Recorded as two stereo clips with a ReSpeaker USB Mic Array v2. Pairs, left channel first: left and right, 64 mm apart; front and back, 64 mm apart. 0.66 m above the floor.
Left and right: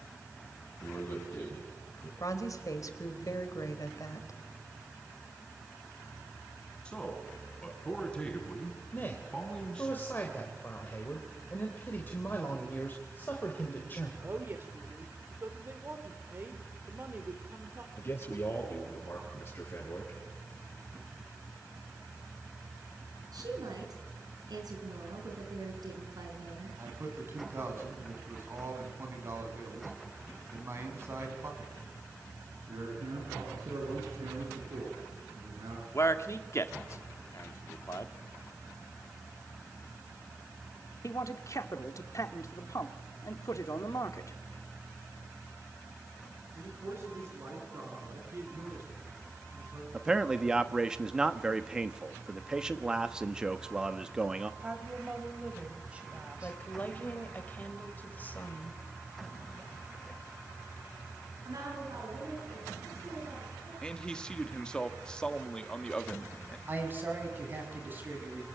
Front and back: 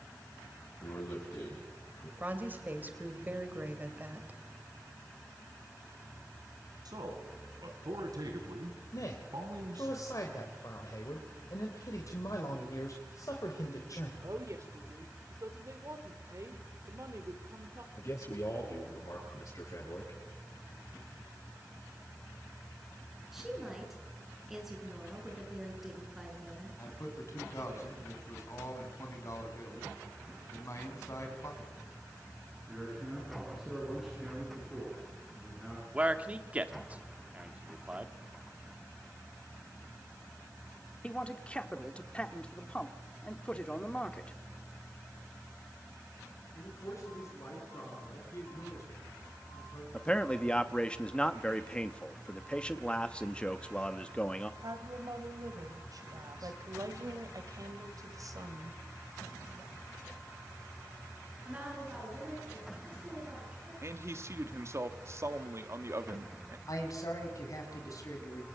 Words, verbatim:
You were a good kid. Bronzy's face grew very grave at that. So, authoritatively, nay, following... Throw aside that frown, Hayward, and in pity to my long years, suffer him to journey. Oh, yes, we do. Because if they wasn't paid, the money would come up. I guess we all do, remarked Mister Fenwick. She might, answered Nora with a very dignified manner. I put the two thousand, which was all in twenty dollar bills, in my inside pocket. There came a terrible tearing at the door. Where can he get it? Harrington replied. He wanted capital to patent the pump and put it on the market. In the course of his life, he ignores it. Apparently the operation is not very painful, for the patient laughs and jokes while it is going on. How's your mother living? She asked. Like lighting a candle to the sun. And he seated himself solemnly on the oven. I am sorry if you have to disturb your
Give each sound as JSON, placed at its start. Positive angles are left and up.
{"t": 0.8, "sound": "a man speaking", "azimuth_deg": 30, "distance_m": 6.0}
{"t": 2.2, "sound": "a woman speaking", "azimuth_deg": 120, "distance_m": 3.0}
{"t": 6.8, "sound": "a man speaking", "azimuth_deg": 165, "distance_m": 5.5}
{"t": 8.9, "sound": "a man speaking", "azimuth_deg": 30, "distance_m": 3.0}
{"t": 14.2, "sound": "a woman speaking", "azimuth_deg": -145, "distance_m": 2.0}
{"t": 17.9, "sound": "a man speaking", "azimuth_deg": 35, "distance_m": 8.0}
{"t": 23.3, "sound": "a woman speaking", "azimuth_deg": -95, "distance_m": 6.5}
{"t": 26.8, "sound": "a man speaking", "azimuth_deg": -40, "distance_m": 6.0}
{"t": 32.7, "sound": "a man speaking", "azimuth_deg": -90, "distance_m": 9.0}
{"t": 35.9, "sound": "a man speaking", "azimuth_deg": 115, "distance_m": 1.9}
{"t": 41.0, "sound": "a man speaking", "azimuth_deg": 70, "distance_m": 2.0}
{"t": 46.5, "sound": "a man speaking", "azimuth_deg": -40, "distance_m": 8.0}
{"t": 49.9, "sound": "a man speaking", "azimuth_deg": -35, "distance_m": 1.2}
{"t": 54.6, "sound": "a woman speaking", "azimuth_deg": -160, "distance_m": 3.5}
{"t": 56.4, "sound": "a woman speaking", "azimuth_deg": 155, "distance_m": 3.0}
{"t": 61.5, "sound": "a woman speaking", "azimuth_deg": -110, "distance_m": 10.0}
{"t": 63.8, "sound": "a man speaking", "azimuth_deg": 165, "distance_m": 1.6}
{"t": 66.7, "sound": "a man speaking", "azimuth_deg": -30, "distance_m": 5.5}